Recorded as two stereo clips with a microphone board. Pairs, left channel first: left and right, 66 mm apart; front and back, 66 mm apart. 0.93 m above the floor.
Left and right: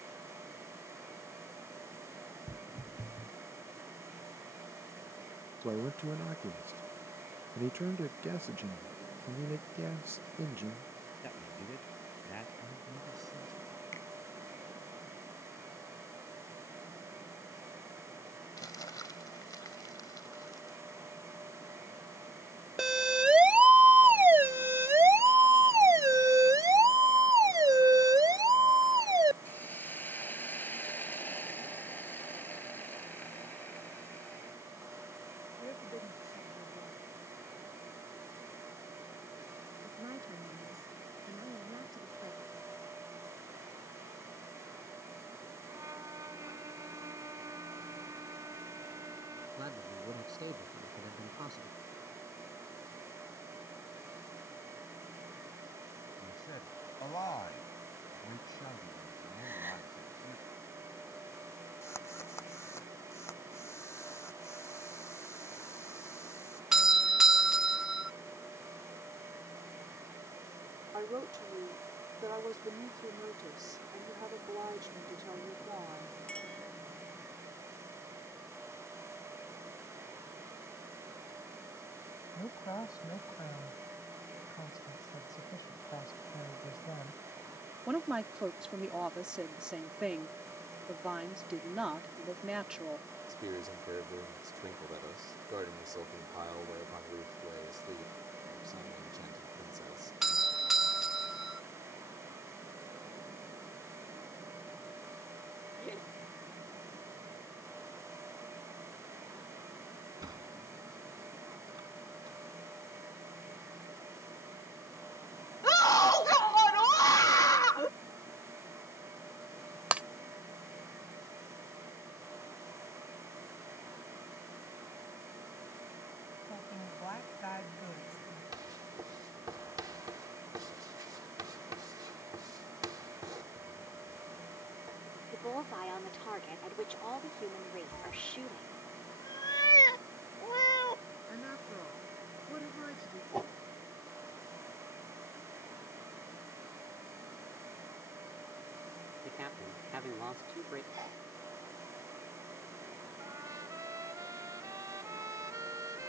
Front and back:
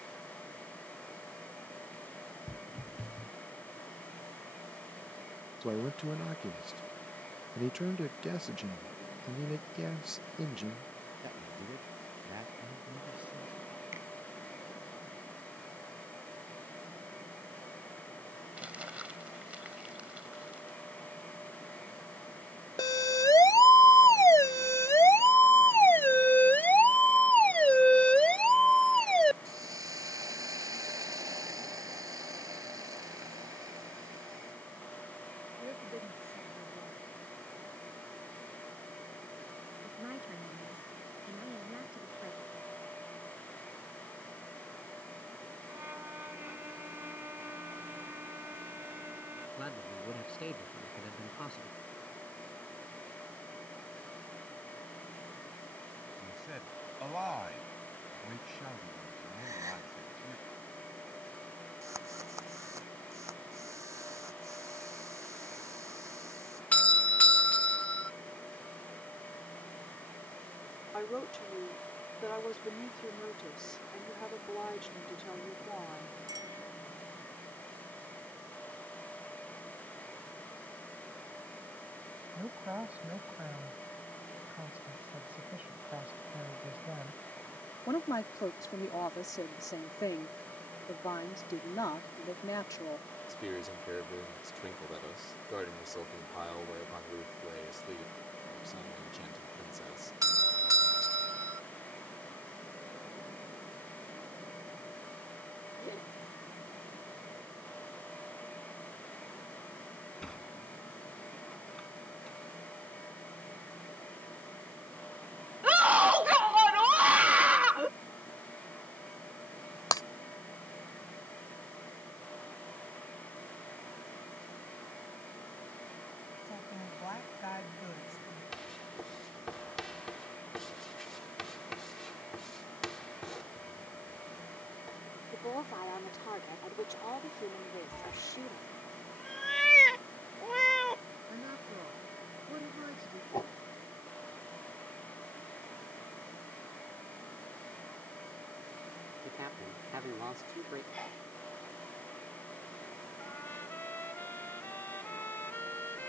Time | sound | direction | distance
2.5 | footsteps | 75° right | ?
5.6 | a man speaking | 105° right | ?
11.2 | a man speaking | 150° left | ?
12.6 | a man speaking | 110° right | ?
13.9 | a finger snap | 135° left | ?
18.6 | crumpling | 110° left | ?
22.8 | a siren | 10° right | ?
29.4 | a hiss | 150° left | ?
35.6 | a woman speaking | 130° left | ?
39.8 | a woman speaking | 110° right | ?
45.7 | a violin | 125° right | ?
49.6 | a man speaking | 75° right | ?
56.2 | a man speaking | 90° left | ?
59.4 | a gasp | 145° right | ?
61.8 | a drill | 140° left | ?
66.7 | a doorbell | 20° right | ?
70.9 | a woman speaking | 80° right | ?
76.3 | a clink | 165° left | ?
82.3 | a woman speaking | 110° left | ?
87.9 | a woman speaking | 15° right | ?
93.3 | a man speaking | 95° right | ?
100.2 | a doorbell | 175° right | ?
105.8 | laughter | 25° left | ?
110.2 | a sliding door | 80° right | ?
115.6 | a scream | 110° left | ?
119.9 | breaking glass | 20° right | ?
126.5 | a woman speaking | 40° left | ?
128.5 | writing | 85° right | ?
135.3 | a woman speaking | 15° left | ?
137.9 | a cat meowing | 80° left | ?
141.3 | a woman speaking | 175° right | ?
143.3 | a whoosh | 5° left | ?
149.2 | a man speaking | 150° right | ?
150.9 | a sneeze | 70° right | ?
153.2 | a trumpet | 55° right | ?